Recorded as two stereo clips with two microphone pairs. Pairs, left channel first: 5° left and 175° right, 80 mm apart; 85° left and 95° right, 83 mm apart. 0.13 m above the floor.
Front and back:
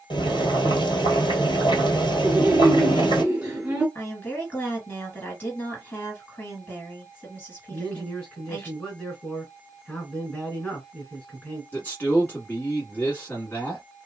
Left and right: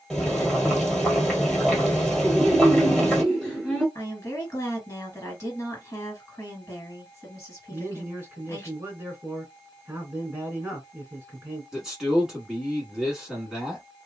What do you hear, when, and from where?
0.1 s boiling: straight ahead, 1.3 m
2.2 s laughter: 150° left, 1.3 m
4.0 s a woman speaking: 65° left, 1.9 m
7.7 s a man speaking: 60° right, 1.9 m
11.7 s a man speaking: 20° right, 1.3 m